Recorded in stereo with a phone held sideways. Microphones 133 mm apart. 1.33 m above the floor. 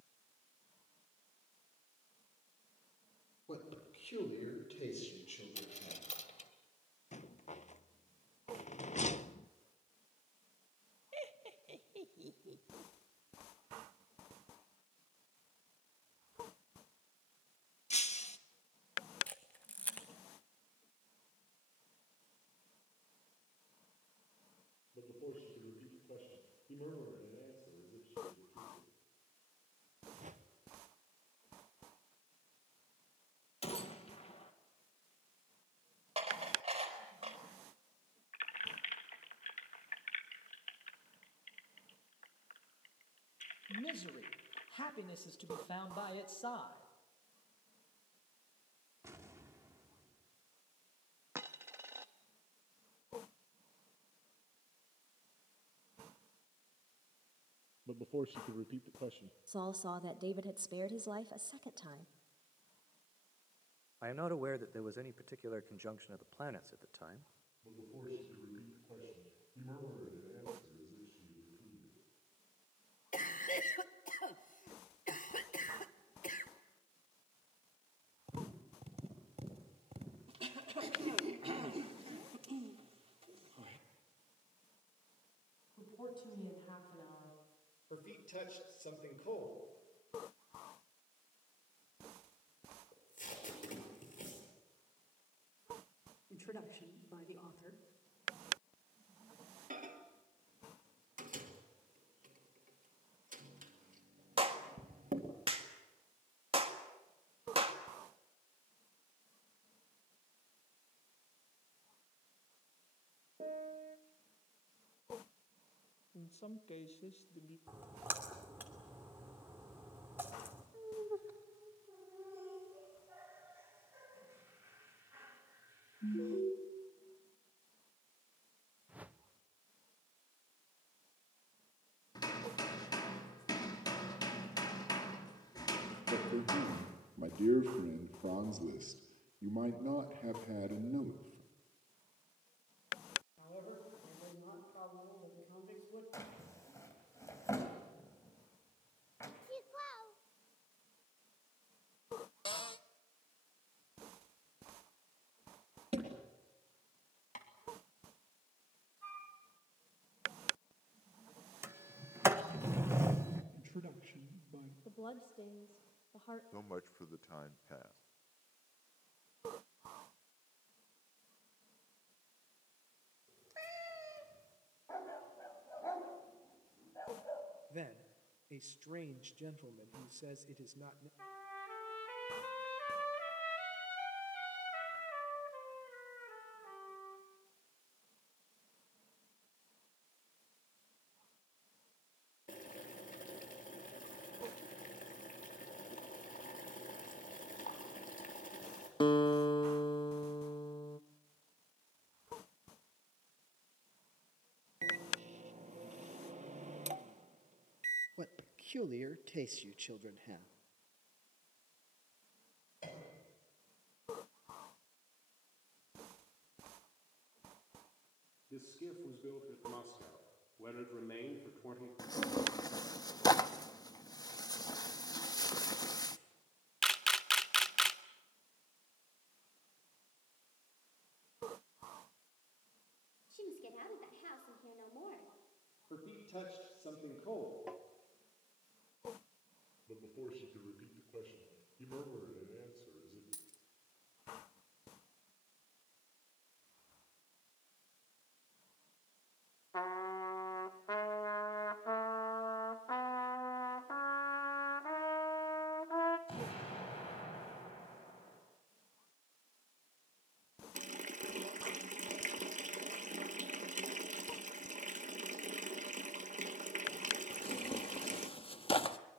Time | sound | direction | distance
3.5 | a man speaking | 50° left (ahead or behind) | 5 m
5.5 | a dropped coin | 60° left (ahead or behind) | 2 m
7.1 | a rattle | 60° left (ahead or behind) | 0.6 m
11.1 | laughter | 55° right (ahead or behind) | 1.1 m
17.9 | breaking glass | 55° left (ahead or behind) | 1.1 m
19.3 | a camera shutter | 10° left (ahead or behind) | 1.8 m
24.9 | a man speaking | 70° left (ahead or behind) | 5 m
30.1 | a whoosh | 65° right (ahead or behind) | 1.0 m
33.6 | a gunshot | 50° left (ahead or behind) | 1.6 m
36.2 | dishes clattering | 50° right (ahead or behind) | 4 m
38.3 | keys jangling | 70° left (ahead or behind) | 1.4 m
43.7 | a man speaking | 40° left (ahead or behind) | 2.5 m
49.0 | an explosion | 20° right (ahead or behind) | 1.6 m
51.4 | a dropped coin | 20° right (ahead or behind) | 0.7 m
57.9 | a man speaking | 45° right (ahead or behind) | 0.7 m
59.5 | a woman speaking | 35° right (ahead or behind) | 1.0 m
64.0 | a man speaking | 20° right (ahead or behind) | 0.7 m
67.6 | a man speaking | 25° right (ahead or behind) | 7 m
73.1 | a cough | 80° left | 1.3 m
78.3 | tapping | 50° right (ahead or behind) | 3.5 m
80.3 | throat clearing | 45° right (ahead or behind) | 2.5 m
85.8 | a woman speaking | 35° left (ahead or behind) | 9.5 m
87.9 | a man speaking | 85° left | 5 m
92.9 | tape being pulled | 80° left | 6 m
96.3 | a man speaking | 20° left (ahead or behind) | 3.5 m
99.7 | a microwave | 80° right | 2.5 m
104.4 | a clap | 45° right (ahead or behind) | 1.8 m
113.4 | a piano | 70° right (ahead or behind) | 1.0 m
116.1 | a woman speaking | 50° left (ahead or behind) | 1.1 m
117.7 | a splash | 15° right (ahead or behind) | 2.5 m
120.7 | laughter | 20° right (ahead or behind) | 4.5 m
126.0 | an alarm | 75° left (ahead or behind) | 3.5 m
128.9 | a whoosh | 10° right (ahead or behind) | 0.7 m
132.2 | hammering | 30° left (ahead or behind) | 2.5 m
136.1 | a man speaking | 75° right (ahead or behind) | 2.5 m
143.4 | a man speaking | 70° left (ahead or behind) | 7 m
146.1 | a drawer | 20° left (ahead or behind) | 3.5 m
149.4 | a child speaking | 5° left (ahead or behind) | 0.6 m
152.4 | a cupboard door | 40° left (ahead or behind) | 0.6 m
155.9 | a thud | 50° right (ahead or behind) | 3.5 m
157.3 | tapping | 75° left (ahead or behind) | 3 m
159.0 | a flute | 15° left (ahead or behind) | 5 m
161.6 | a sliding door | 20° right (ahead or behind) | 1.4 m
163.5 | a man speaking | 75° right (ahead or behind) | 1.9 m
164.8 | a woman speaking | 40° left (ahead or behind) | 1.6 m
166.5 | a man speaking | 20° left (ahead or behind) | 0.5 m
173.3 | a cat meowing | 25° right (ahead or behind) | 3.5 m
174.9 | a dog barking | 20° left (ahead or behind) | 3.5 m
177.7 | a man speaking | 65° right (ahead or behind) | 1.2 m
181.2 | a trumpet | 10° left (ahead or behind) | 5 m
192.5 | boiling | 85° left | 3 m
199.0 | a guitar | 35° left (ahead or behind) | 0.6 m
204.8 | a microwave | 60° right (ahead or behind) | 0.7 m
208.2 | a man speaking | 75° right (ahead or behind) | 0.7 m
212.8 | a piano | 85° left | 6 m
218.5 | a man speaking | 20° left (ahead or behind) | 3 m
222.0 | tearing paper | 30° left (ahead or behind) | 0.7 m
226.8 | a camera shutter | 5° left (ahead or behind) | 0.8 m
233.3 | a woman speaking | 85° left | 4 m
235.9 | a man speaking | 50° left (ahead or behind) | 4 m
237.7 | tapping | 5° right (ahead or behind) | 1.7 m
239.9 | a man speaking | 5° left (ahead or behind) | 4.5 m
243.3 | a dropped coin | 30° right (ahead or behind) | 1.2 m
249.7 | a trumpet | 30° left (ahead or behind) | 1.3 m
256.3 | an explosion | 45° left (ahead or behind) | 7 m
260.8 | a running tap | 70° right (ahead or behind) | 0.9 m
267.3 | tearing paper | 45° left (ahead or behind) | 0.9 m